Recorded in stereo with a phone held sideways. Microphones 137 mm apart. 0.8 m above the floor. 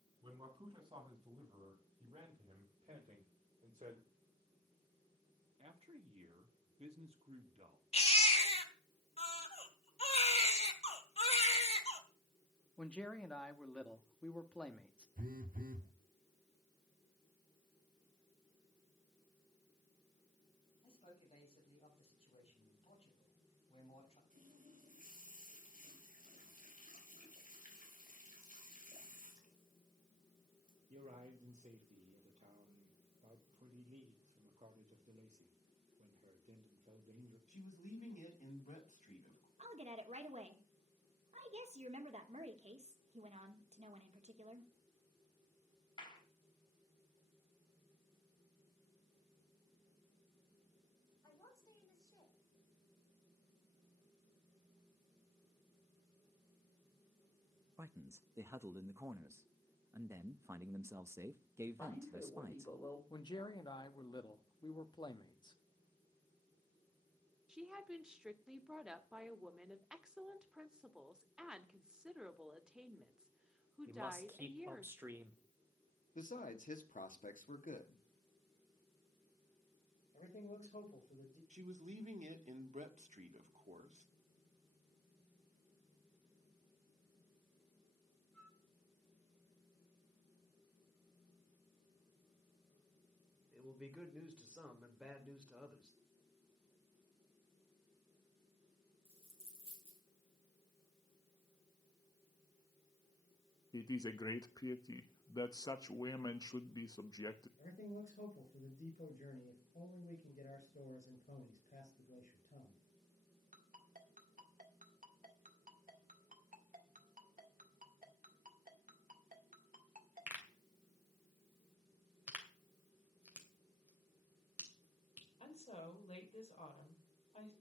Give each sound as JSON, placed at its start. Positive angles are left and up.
{"t": 0.2, "sound": "a man speaking", "side_deg": -35, "distance_m": 4.5}
{"t": 5.6, "sound": "a man speaking", "side_deg": -45, "distance_m": 1.3}
{"t": 7.9, "sound": "a baby crying", "side_deg": 50, "distance_m": 1.5}
{"t": 12.8, "sound": "a man speaking", "side_deg": 5, "distance_m": 1.1}
{"t": 15.2, "sound": "a phone buzzing", "side_deg": -85, "distance_m": 0.9}
{"t": 20.8, "sound": "a man speaking", "side_deg": 45, "distance_m": 8.0}
{"t": 24.3, "sound": "a running tap", "side_deg": 85, "distance_m": 3.5}
{"t": 30.9, "sound": "a man speaking", "side_deg": -55, "distance_m": 1.5}
{"t": 37.5, "sound": "a man speaking", "side_deg": 65, "distance_m": 6.0}
{"t": 39.6, "sound": "a woman speaking", "side_deg": -50, "distance_m": 1.5}
{"t": 46.0, "sound": "a clap", "side_deg": 35, "distance_m": 6.5}
{"t": 51.2, "sound": "a woman speaking", "side_deg": 25, "distance_m": 5.0}
{"t": 57.8, "sound": "a man speaking", "side_deg": -20, "distance_m": 0.5}
{"t": 61.8, "sound": "a man speaking", "side_deg": 20, "distance_m": 3.0}
{"t": 63.1, "sound": "a man speaking", "side_deg": 30, "distance_m": 1.2}
{"t": 67.5, "sound": "a woman speaking", "side_deg": -5, "distance_m": 1.3}
{"t": 73.9, "sound": "a man speaking", "side_deg": -15, "distance_m": 1.0}
{"t": 76.2, "sound": "a man speaking", "side_deg": 70, "distance_m": 1.2}
{"t": 80.1, "sound": "a man speaking", "side_deg": 65, "distance_m": 4.0}
{"t": 81.5, "sound": "a man speaking", "side_deg": -60, "distance_m": 1.6}
{"t": 88.3, "sound": "a flute", "side_deg": 5, "distance_m": 4.0}
{"t": 93.5, "sound": "a man speaking", "side_deg": -5, "distance_m": 3.5}
{"t": 99.0, "sound": "a dropped coin", "side_deg": 40, "distance_m": 5.5}
{"t": 103.7, "sound": "a woman speaking", "side_deg": 30, "distance_m": 0.9}
{"t": 107.6, "sound": "a man speaking", "side_deg": 75, "distance_m": 3.5}
{"t": 113.5, "sound": "a ringtone", "side_deg": -75, "distance_m": 1.8}
{"t": 120.3, "sound": "a pop", "side_deg": -10, "distance_m": 2.5}
{"t": 125.4, "sound": "a woman speaking", "side_deg": 50, "distance_m": 4.0}